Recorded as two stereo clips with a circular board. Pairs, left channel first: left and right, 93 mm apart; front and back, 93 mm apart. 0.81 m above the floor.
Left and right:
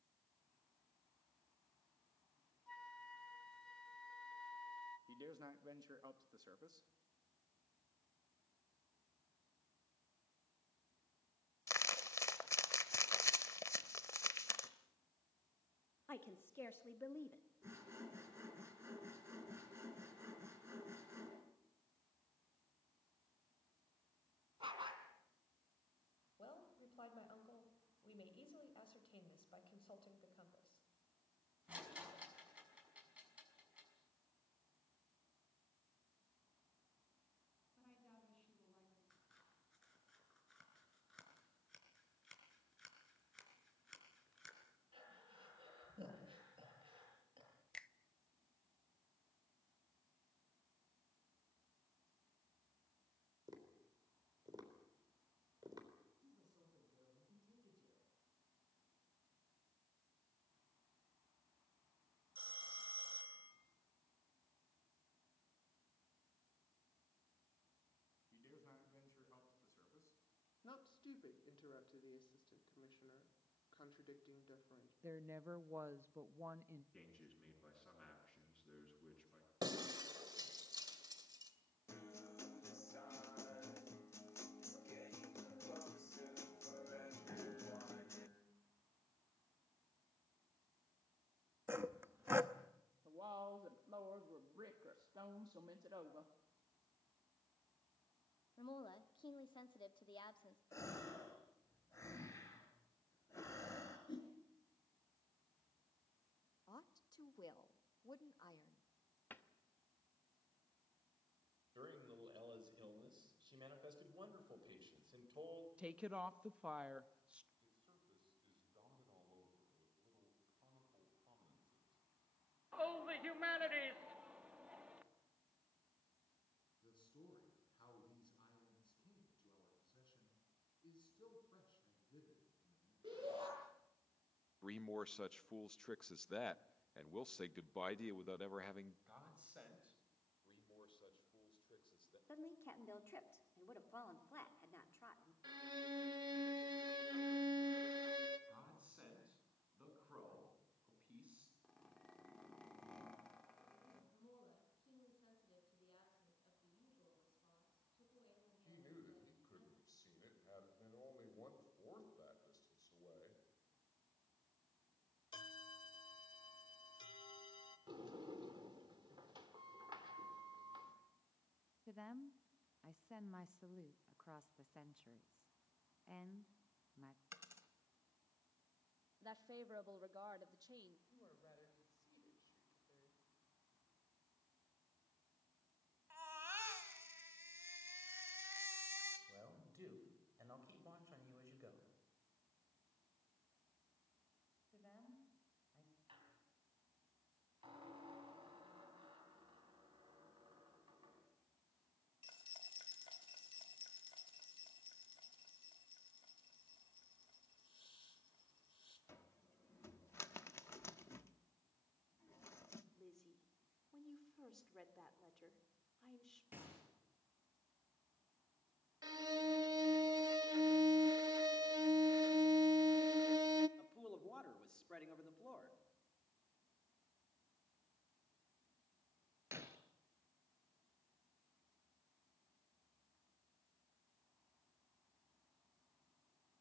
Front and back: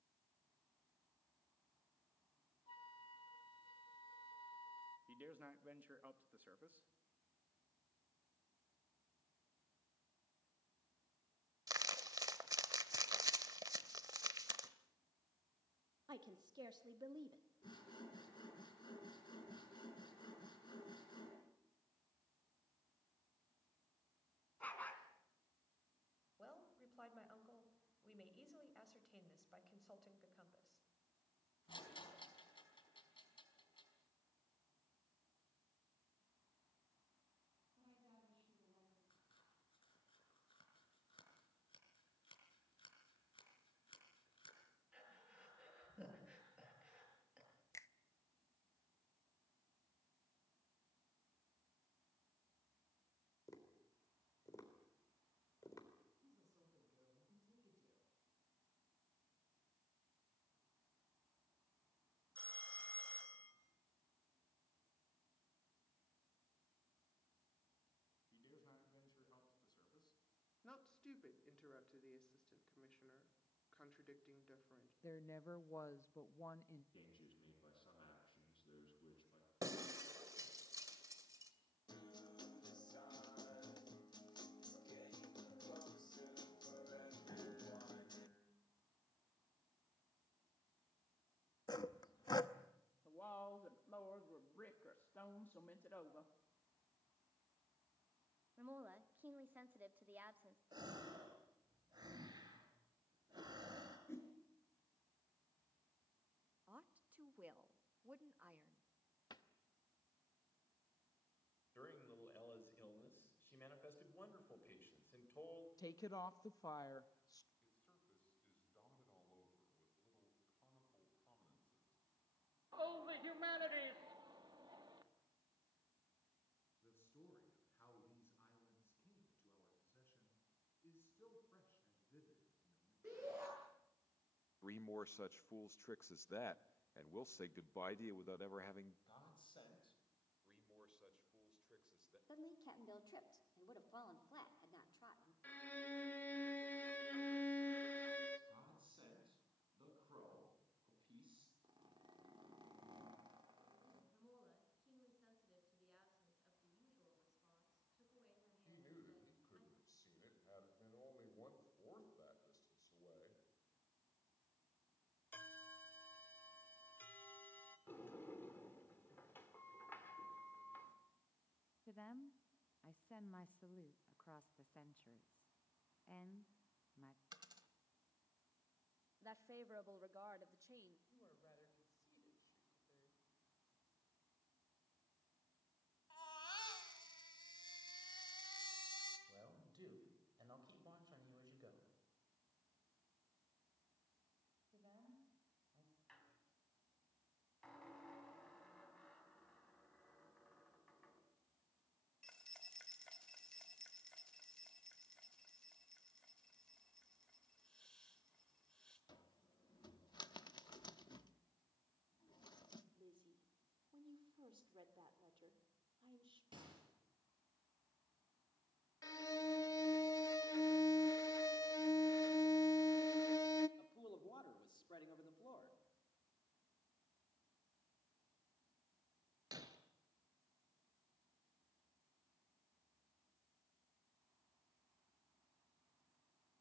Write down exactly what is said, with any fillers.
He dares not venture up to the surface. I can scarcely believe it. Well, replied my uncle, we may easily ascertain this by consulting the compass. He dares not venture up to the surface. Not stupid, interrupted the assistant commissioner, contradicting Dufresne. There never was but one in changes made by some actions, those which by the walls and floors were brick or stone cemented over. Romola, keenly sensitive to the absence. Ought to will, wooden iron. During little Ella's illness, she manifested wonderful patience and told, take it off the fire. Its surface is dotted all over with little conical prominences. Oh, the humanities! The story of how these islands came into our possession is still fresh and vivid in the memory. Three more such fool's tricks as that, and we'll say goodbye to you without ever having God sent. Three more such fool's tricks as that. Suddenly, Captain Bill tripped and would have fallen flat had not Trotton. God sent the crow a piece. Romola, keenly sensitive to the absence of the usual response, took away her. He knew that he couldn't have seen it had it been only one-fourth that distance away. To them, I send my salute across the centuries, and my... that favorable regard of the chain. You are rather conceited, Shrewsbury. Well, do, and I'll keep watch on you as you go. To them, I... Lizzie, when you first read that letter, I am sure... A pool of water was spreading over the floor.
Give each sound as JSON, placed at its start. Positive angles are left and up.
{"t": 2.7, "sound": "a flute", "azimuth_deg": 10, "distance_m": 1.3}
{"t": 5.1, "sound": "a man speaking", "azimuth_deg": -115, "distance_m": 1.3}
{"t": 11.7, "sound": "crumpling", "azimuth_deg": 140, "distance_m": 0.9}
{"t": 16.1, "sound": "a woman speaking", "azimuth_deg": 150, "distance_m": 1.4}
{"t": 17.6, "sound": "sawing", "azimuth_deg": -30, "distance_m": 5.0}
{"t": 24.6, "sound": "a dog barking", "azimuth_deg": -70, "distance_m": 2.5}
{"t": 26.4, "sound": "a woman speaking", "azimuth_deg": 90, "distance_m": 3.5}
{"t": 31.7, "sound": "a rattle", "azimuth_deg": -15, "distance_m": 5.0}
{"t": 37.8, "sound": "a woman speaking", "azimuth_deg": 170, "distance_m": 8.5}
{"t": 39.1, "sound": "scissors", "azimuth_deg": 5, "distance_m": 5.0}
{"t": 44.9, "sound": "breathing", "azimuth_deg": -105, "distance_m": 9.0}
{"t": 47.7, "sound": "a finger snap", "azimuth_deg": 20, "distance_m": 0.5}
{"t": 53.5, "sound": "tapping", "azimuth_deg": -50, "distance_m": 3.5}
{"t": 56.2, "sound": "a man speaking", "azimuth_deg": -130, "distance_m": 8.0}
{"t": 62.4, "sound": "a phone ringing", "azimuth_deg": 75, "distance_m": 2.5}
{"t": 68.3, "sound": "a man speaking", "azimuth_deg": 35, "distance_m": 5.5}
{"t": 70.6, "sound": "a woman speaking", "azimuth_deg": 80, "distance_m": 2.0}
{"t": 75.0, "sound": "a woman speaking", "azimuth_deg": -40, "distance_m": 0.5}
{"t": 76.9, "sound": "a man speaking", "azimuth_deg": 5, "distance_m": 8.0}
{"t": 79.6, "sound": "breaking glass", "azimuth_deg": -130, "distance_m": 2.5}
{"t": 81.9, "sound": "a guitar", "azimuth_deg": 30, "distance_m": 0.8}
{"t": 87.3, "sound": "a piano", "azimuth_deg": 35, "distance_m": 4.5}
{"t": 91.7, "sound": "sawing", "azimuth_deg": -30, "distance_m": 0.8}
{"t": 93.0, "sound": "a woman speaking", "azimuth_deg": -65, "distance_m": 1.5}
{"t": 98.6, "sound": "a woman speaking", "azimuth_deg": 110, "distance_m": 1.4}
{"t": 100.7, "sound": "a gasp", "azimuth_deg": 145, "distance_m": 3.0}
{"t": 104.1, "sound": "a whoosh", "azimuth_deg": 60, "distance_m": 4.0}
{"t": 106.7, "sound": "a woman speaking", "azimuth_deg": 110, "distance_m": 0.9}
{"t": 109.3, "sound": "a cupboard door", "azimuth_deg": 25, "distance_m": 1.0}
{"t": 111.8, "sound": "a man speaking", "azimuth_deg": -65, "distance_m": 4.0}
{"t": 115.8, "sound": "a woman speaking", "azimuth_deg": -20, "distance_m": 0.6}
{"t": 117.6, "sound": "a man speaking", "azimuth_deg": -75, "distance_m": 5.5}
{"t": 122.7, "sound": "a shout", "azimuth_deg": -165, "distance_m": 1.9}
{"t": 126.8, "sound": "a man speaking", "azimuth_deg": 65, "distance_m": 7.5}
{"t": 133.0, "sound": "a shout", "azimuth_deg": -120, "distance_m": 10.0}
{"t": 134.6, "sound": "a man speaking", "azimuth_deg": 15, "distance_m": 0.5}
{"t": 139.1, "sound": "a man speaking", "azimuth_deg": -15, "distance_m": 5.0}
{"t": 140.4, "sound": "a man speaking", "azimuth_deg": 100, "distance_m": 3.0}
{"t": 142.3, "sound": "a woman speaking", "azimuth_deg": 30, "distance_m": 2.5}
{"t": 145.4, "sound": "a violin", "azimuth_deg": -65, "distance_m": 2.0}
{"t": 148.5, "sound": "a man speaking", "azimuth_deg": -165, "distance_m": 9.0}
{"t": 151.6, "sound": "a zipper", "azimuth_deg": 170, "distance_m": 3.0}
{"t": 154.1, "sound": "a woman speaking", "azimuth_deg": 95, "distance_m": 7.5}
{"t": 158.7, "sound": "a man speaking", "azimuth_deg": 45, "distance_m": 4.5}
{"t": 165.3, "sound": "a bell", "azimuth_deg": 70, "distance_m": 1.3}
{"t": 167.9, "sound": "a sliding door", "azimuth_deg": -65, "distance_m": 2.0}
{"t": 171.9, "sound": "a woman speaking", "azimuth_deg": -30, "distance_m": 0.5}
{"t": 177.3, "sound": "a dropped coin", "azimuth_deg": -145, "distance_m": 1.3}
{"t": 179.2, "sound": "a woman speaking", "azimuth_deg": -130, "distance_m": 1.0}
{"t": 181.1, "sound": "a woman speaking", "azimuth_deg": 45, "distance_m": 4.5}
{"t": 186.1, "sound": "a baby crying", "azimuth_deg": -25, "distance_m": 2.5}
{"t": 189.3, "sound": "a man speaking", "azimuth_deg": -145, "distance_m": 5.0}
{"t": 194.7, "sound": "a woman speaking", "azimuth_deg": 165, "distance_m": 3.5}
{"t": 196.1, "sound": "a squeak", "azimuth_deg": -80, "distance_m": 5.0}
{"t": 202.2, "sound": "keys jangling", "azimuth_deg": 80, "distance_m": 2.0}
{"t": 209.1, "sound": "a cupboard door", "azimuth_deg": 30, "distance_m": 0.9}
{"t": 212.9, "sound": "a woman speaking", "azimuth_deg": 175, "distance_m": 2.5}
{"t": 216.5, "sound": "a gunshot", "azimuth_deg": -160, "distance_m": 6.0}
{"t": 219.0, "sound": "a violin", "azimuth_deg": -50, "distance_m": 0.7}
{"t": 223.8, "sound": "a man speaking", "azimuth_deg": 10, "distance_m": 2.0}
{"t": 229.5, "sound": "breaking glass", "azimuth_deg": -145, "distance_m": 1.5}